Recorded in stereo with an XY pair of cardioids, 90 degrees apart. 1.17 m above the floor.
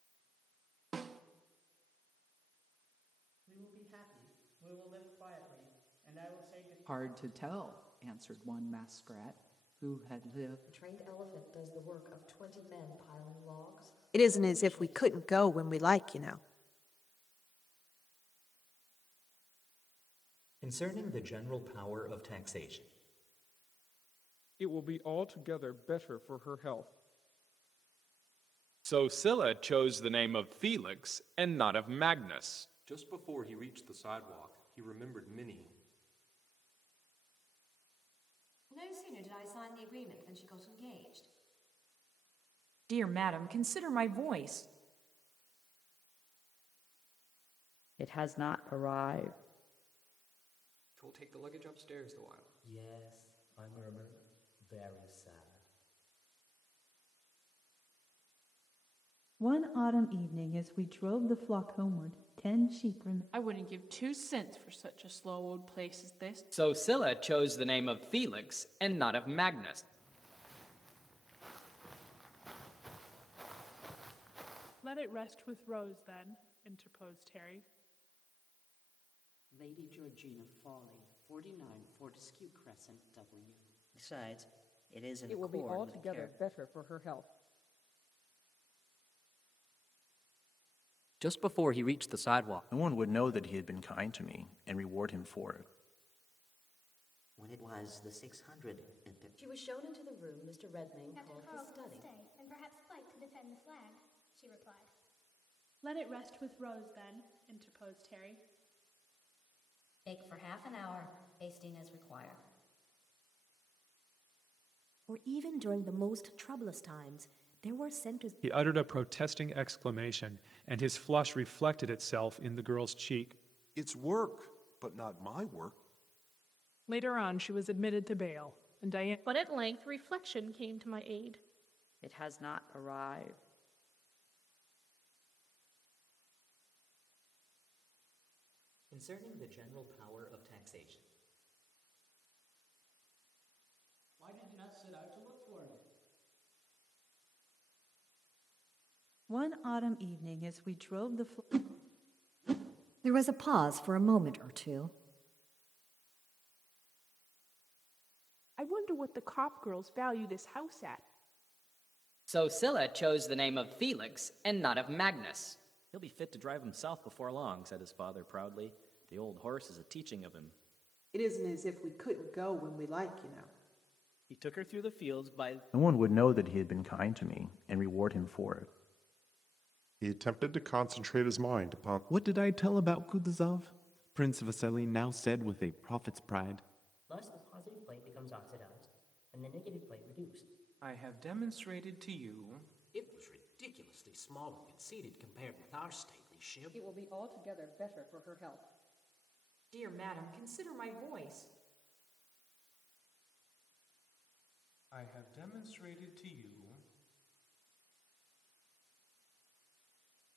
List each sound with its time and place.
0.9 s a snare drum: 45° right, 1.8 m
3.5 s a man speaking: 35° right, 6 m
6.9 s a woman speaking: 15° right, 1.5 m
10.7 s a woman speaking: 65° left, 5 m
14.1 s a woman speaking: 35° left, 0.6 m
20.6 s a man speaking: straight ahead, 3.5 m
24.6 s a woman speaking: 50° left, 0.5 m
28.9 s a man speaking: 55° right, 0.6 m
32.9 s a man speaking: 30° right, 3 m
38.7 s a woman speaking: 5° left, 8 m
42.9 s a woman speaking: 65° right, 1.6 m
48.0 s a woman speaking: 70° left, 0.6 m
51.0 s a man speaking: 45° right, 3 m
52.6 s a man speaking: 45° left, 6.5 m
59.4 s a woman speaking: 10° left, 1.4 m
63.3 s a woman speaking: 40° right, 1.8 m
66.5 s a man speaking: straight ahead, 1.3 m
69.9 s footsteps: 10° right, 5.5 m
74.8 s a woman speaking: 15° left, 1.4 m
79.5 s a woman speaking: 60° left, 3 m
83.9 s a man speaking: 15° left, 2.5 m
85.3 s a woman speaking: 70° left, 0.6 m
91.2 s a man speaking: 10° left, 0.6 m
92.7 s a man speaking: 35° left, 1.0 m
97.4 s a man speaking: 10° left, 3.5 m
99.4 s a woman speaking: 20° left, 3.5 m
101.2 s a woman speaking: 25° left, 7.5 m
105.8 s a woman speaking: 25° right, 2.5 m
110.0 s a woman speaking: 50° left, 7 m
115.1 s a woman speaking: 50° right, 1.5 m
118.4 s a man speaking: 45° right, 0.5 m
123.8 s a man speaking: straight ahead, 1.1 m
126.9 s a woman speaking: 25° left, 0.8 m
129.3 s a woman speaking: 40° right, 1.0 m
132.0 s a woman speaking: 40° left, 1.1 m
138.9 s a man speaking: 60° right, 4 m
144.2 s a man speaking: 55° right, 9.5 m
149.3 s a woman speaking: 5° right, 1.2 m
151.5 s a whoosh: 25° right, 1.6 m
153.0 s a woman speaking: 45° right, 0.8 m
158.6 s a woman speaking: 10° right, 0.6 m
162.3 s a man speaking: 10° right, 1.6 m
165.9 s a man speaking: 60° right, 0.8 m
171.1 s a woman speaking: 5° right, 2 m
174.3 s a man speaking: 55° left, 1.1 m
175.7 s a man speaking: 55° left, 0.6 m
180.0 s a man speaking: 30° right, 0.7 m
182.1 s a man speaking: 5° left, 0.6 m
187.1 s a man speaking: 15° left, 6.5 m
190.8 s a man speaking: 50° right, 2 m
192.9 s a man speaking: 35° left, 3.5 m
196.7 s a woman speaking: straight ahead, 2 m
199.7 s a woman speaking: 55° right, 3 m
204.9 s a man speaking: 60° left, 5 m